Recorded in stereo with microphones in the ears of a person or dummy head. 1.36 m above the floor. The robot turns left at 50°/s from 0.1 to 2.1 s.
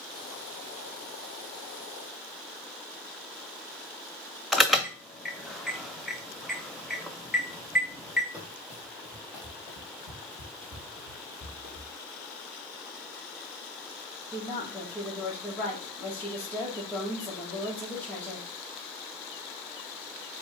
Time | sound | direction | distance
4.5 | an alarm | 5° right (ahead or behind) | 0.5 m
8.3 | running footsteps | 5° right (ahead or behind) | 1.9 m
14.3 | a woman speaking | 15° left (ahead or behind) | 1.4 m